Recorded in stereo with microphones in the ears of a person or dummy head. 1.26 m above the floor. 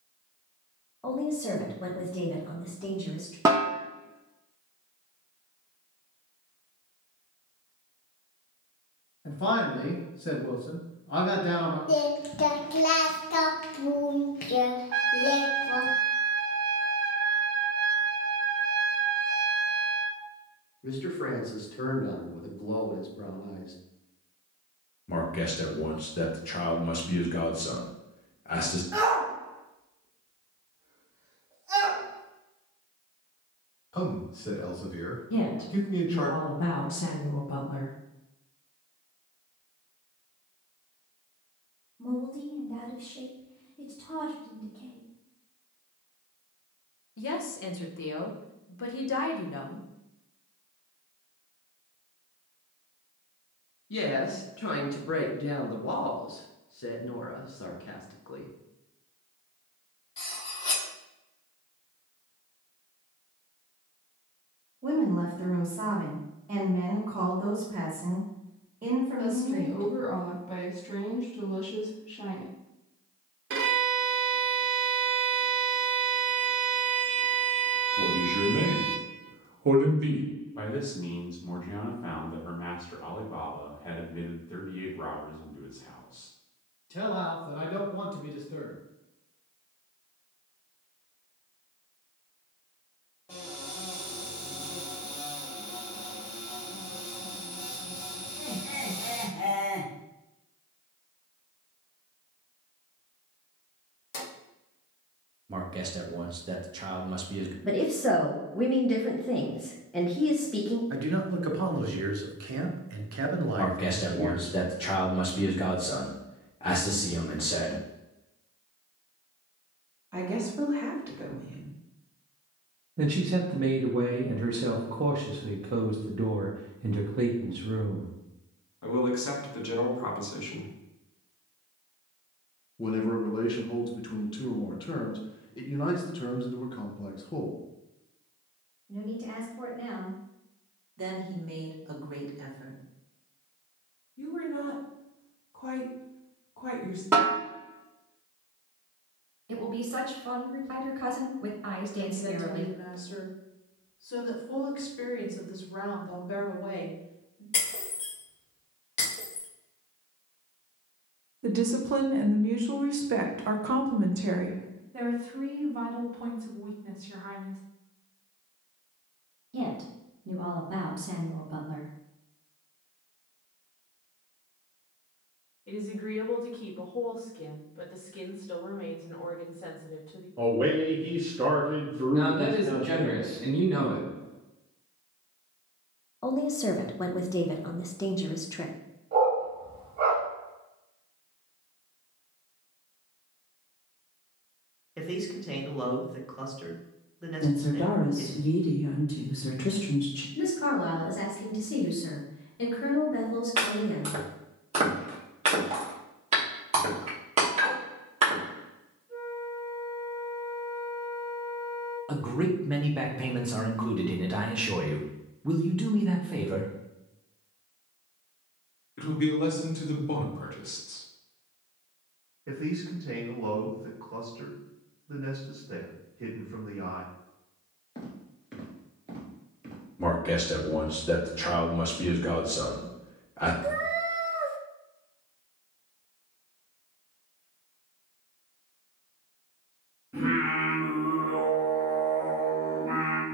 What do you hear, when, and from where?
1.0 s a woman speaking: 5° left (ahead or behind), 1.1 m; by 3.4 s 35° left (ahead or behind), 2.0 m
3.5 s a snare drum: 15° right (ahead or behind), 0.5 m
9.2 s a man speaking: 55° left (ahead or behind), 1.2 m
11.9 s singing: 40° left (ahead or behind), 0.6 m
14.9 s a trumpet: 80° right, 0.7 m
20.8 s a man speaking: 40° left (ahead or behind), 1.1 m
25.1 s a man speaking: 40° left (ahead or behind), 0.8 m
28.9 s a shout: 15° right (ahead or behind), 0.9 m
33.9 s a man speaking: 20° left (ahead or behind), 1.3 m
35.3 s a woman speaking: 70° left (ahead or behind), 0.8 m
42.0 s a woman speaking: 10° left (ahead or behind), 1.3 m
47.2 s a woman speaking: 60° left (ahead or behind), 0.7 m
53.9 s a woman speaking: 60° left (ahead or behind), 0.6 m
60.2 s cutlery clinking: 30° left (ahead or behind), 1.0 m
64.8 s a woman speaking: 35° right (ahead or behind), 1.4 m
69.2 s a woman speaking: 25° left (ahead or behind), 1.3 m
73.5 s a violin: 60° right (ahead or behind), 0.9 m
78.0 s a man speaking: 50° right (ahead or behind), 0.9 m
80.5 s a man speaking: 15° left (ahead or behind), 1.1 m
86.9 s a man speaking: 35° left (ahead or behind), 1.1 m
93.3 s a cupboard door: 10° left (ahead or behind), 1.3 m
98.3 s laughter: 40° left (ahead or behind), 1.6 m
104.1 s a drawer: 65° left (ahead or behind), 1.5 m
105.5 s a man speaking: 20° right (ahead or behind), 0.5 m
107.6 s a woman speaking: centre (ahead or behind), 0.6 m
110.9 s a man speaking: 65° right (ahead or behind), 0.8 m
113.5 s a man speaking: 25° left (ahead or behind), 1.1 m
120.1 s a woman speaking: 15° right (ahead or behind), 1.2 m
123.0 s a man speaking: 40° right (ahead or behind), 0.6 m
128.8 s a man speaking: 80° left, 1.0 m
132.8 s a man speaking: 20° left (ahead or behind), 0.5 m
138.9 s a woman speaking: 20° right (ahead or behind), 1.3 m
141.0 s a woman speaking: 65° right (ahead or behind), 1.3 m
144.2 s a woman speaking: 60° left (ahead or behind), 1.1 m
147.1 s a snare drum: 15° right (ahead or behind), 1.0 m
149.5 s a woman speaking: 70° right (ahead or behind), 1.1 m
152.0 s a woman speaking: 55° left (ahead or behind), 1.2 m
157.5 s breaking glass: 30° left (ahead or behind), 0.8 m
161.4 s a woman speaking: 55° right (ahead or behind), 0.6 m
164.9 s a woman speaking: 35° right (ahead or behind), 1.2 m
169.5 s a woman speaking: 85° right, 1.4 m
175.7 s a woman speaking: 35° left (ahead or behind), 1.6 m
180.4 s a man speaking: 15° right (ahead or behind), 0.7 m
182.1 s a man speaking: 5° right (ahead or behind), 1.9 m
186.2 s a woman speaking: 15° left (ahead or behind), 0.5 m
189.1 s a dog barking: 45° right (ahead or behind), 1.4 m
195.0 s a man speaking: 5° right (ahead or behind), 1.1 m
197.4 s a woman speaking: 50° left (ahead or behind), 1.5 m
200.3 s a woman speaking: 50° left (ahead or behind), 1.1 m
203.6 s chopping: 35° right (ahead or behind), 1.0 m
209.1 s a flute: 10° right (ahead or behind), 1.9 m
212.1 s a man speaking: 5° right (ahead or behind), 0.6 m
219.0 s a man speaking: 50° left (ahead or behind), 1.0 m
222.5 s a man speaking: 50° right (ahead or behind), 1.3 m
227.9 s footsteps: 20° left (ahead or behind), 1.3 m; by 229.8 s 50° right (ahead or behind), 1.8 m
230.0 s a man speaking: 10° left (ahead or behind), 1.0 m
233.6 s a cat meowing: 15° right (ahead or behind), 0.5 m
240.1 s singing: 10° right (ahead or behind), 1.2 m